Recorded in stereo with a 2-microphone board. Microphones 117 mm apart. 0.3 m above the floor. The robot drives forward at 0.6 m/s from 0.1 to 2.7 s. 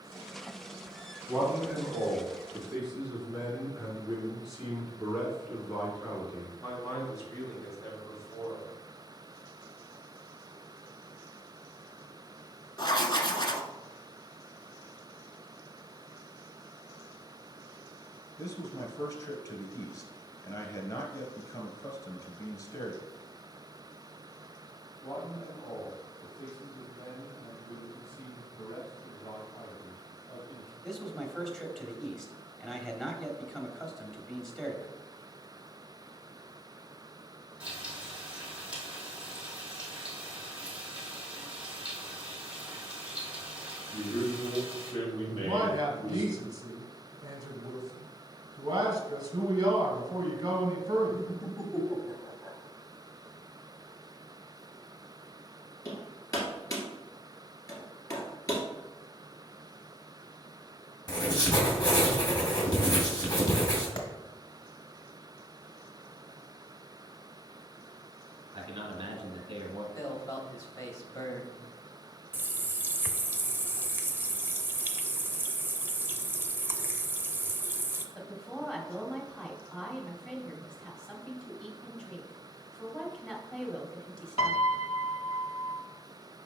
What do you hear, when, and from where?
1.3 s a man speaking: 5° right (ahead or behind), 3 m
6.6 s a man speaking: 30° left (ahead or behind), 2.5 m
12.8 s writing: 40° left (ahead or behind), 0.7 m
18.4 s a man speaking: 35° left (ahead or behind), 1.2 m
25.0 s a man speaking: 50° left (ahead or behind), 1.7 m
30.8 s a man speaking: 5° left (ahead or behind), 1.2 m
37.6 s frying: 10° right (ahead or behind), 1.9 m
43.9 s a man speaking: 35° left (ahead or behind), 2 m
45.3 s a man speaking: 40° right (ahead or behind), 1.3 m
51.1 s laughter: centre (ahead or behind), 1.5 m
55.9 s hammering: 30° left (ahead or behind), 2.0 m
61.1 s writing: 40° left (ahead or behind), 2.5 m
64.0 s a clap: 45° left (ahead or behind), 1.2 m
68.5 s a man speaking: 55° right (ahead or behind), 1.6 m
70.0 s a man speaking: 40° left (ahead or behind), 1.8 m
72.3 s a running tap: 20° right (ahead or behind), 0.5 m
78.2 s a woman speaking: 10° left (ahead or behind), 1.7 m
84.4 s a piano: 75° left (ahead or behind), 0.5 m